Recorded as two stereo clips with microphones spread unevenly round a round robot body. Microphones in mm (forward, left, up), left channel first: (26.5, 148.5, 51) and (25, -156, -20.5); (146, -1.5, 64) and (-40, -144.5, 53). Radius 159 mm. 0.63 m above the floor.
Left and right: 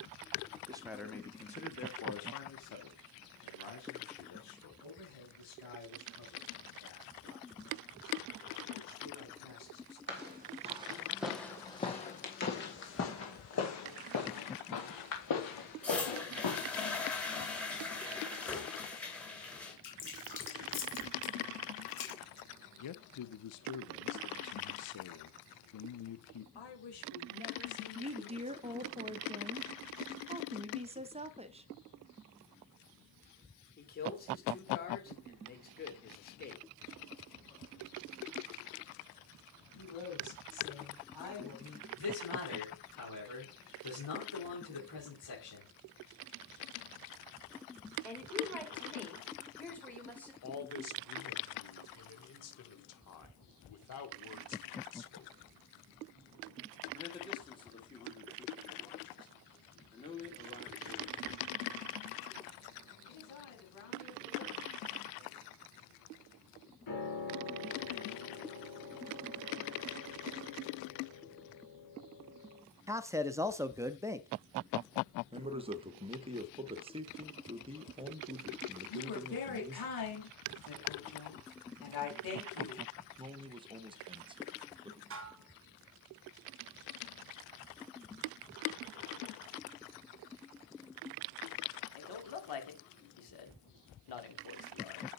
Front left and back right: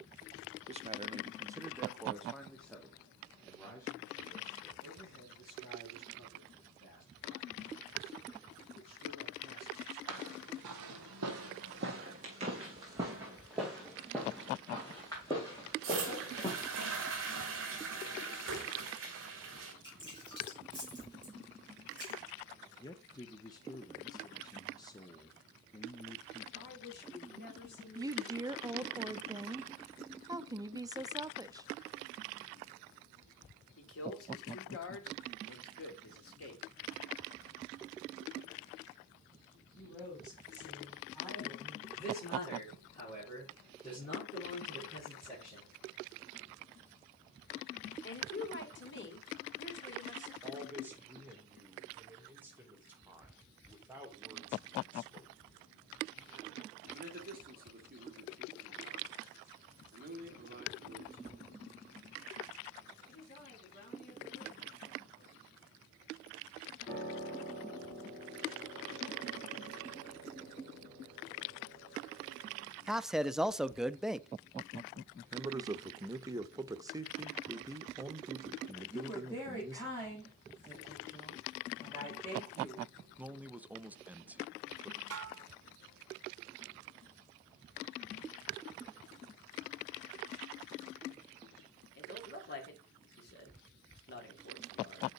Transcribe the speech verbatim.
This matter may be considered therefore as finally settled. The horizon of the west, overhead the sky was covered with Yet did the disturbance that you say bring you people? I wish we'd never seen you, dear old orphan. How can you be so selfish? He kills his two guards and makes good his escape. He rose, saying, I will meet. This matter, however, does not belong to the present section. And if you write to me, here's where you must support. All this you will do in an instant of time, without words spoken. And at the distance of a few hundred feet, the million arrived here. It is I, the round of the earth. Calf's head is also good bait. Members of the Committee of Public Safety will be on duty in the building. You were very kind, and I thank you. Smolny was almost empty. It don't look like it, he said, nodding towards the bar.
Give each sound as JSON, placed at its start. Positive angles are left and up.
{"t": 0.7, "sound": "a man speaking", "azimuth_deg": -125, "distance_m": 1.0}
{"t": 4.8, "sound": "a man speaking", "azimuth_deg": 80, "distance_m": 5.0}
{"t": 10.1, "sound": "footsteps", "azimuth_deg": -150, "distance_m": 1.7}
{"t": 15.8, "sound": "a toilet flushing", "azimuth_deg": 180, "distance_m": 2.0}
{"t": 19.8, "sound": "dripping", "azimuth_deg": 115, "distance_m": 3.5}
{"t": 22.8, "sound": "a man speaking", "azimuth_deg": 110, "distance_m": 0.7}
{"t": 26.6, "sound": "a woman speaking", "azimuth_deg": 90, "distance_m": 3.5}
{"t": 27.9, "sound": "a woman speaking", "azimuth_deg": -85, "distance_m": 0.7}
{"t": 33.8, "sound": "a man speaking", "azimuth_deg": 25, "distance_m": 3.0}
{"t": 39.8, "sound": "a woman speaking", "azimuth_deg": 115, "distance_m": 4.5}
{"t": 42.0, "sound": "a man speaking", "azimuth_deg": 105, "distance_m": 5.5}
{"t": 48.0, "sound": "a woman speaking", "azimuth_deg": 0, "distance_m": 2.5}
{"t": 50.4, "sound": "a man speaking", "azimuth_deg": 135, "distance_m": 1.7}
{"t": 56.9, "sound": "a man speaking", "azimuth_deg": 170, "distance_m": 2.0}
{"t": 63.1, "sound": "a woman speaking", "azimuth_deg": 105, "distance_m": 5.5}
{"t": 66.9, "sound": "a piano", "azimuth_deg": 105, "distance_m": 6.0}
{"t": 72.9, "sound": "a man speaking", "azimuth_deg": -65, "distance_m": 0.5}
{"t": 75.3, "sound": "a man speaking", "azimuth_deg": -85, "distance_m": 0.9}
{"t": 78.9, "sound": "a woman speaking", "azimuth_deg": 120, "distance_m": 3.5}
{"t": 83.2, "sound": "a man speaking", "azimuth_deg": -70, "distance_m": 0.6}
{"t": 85.1, "sound": "dishes clattering", "azimuth_deg": -140, "distance_m": 1.4}
{"t": 92.0, "sound": "a man speaking", "azimuth_deg": 80, "distance_m": 2.0}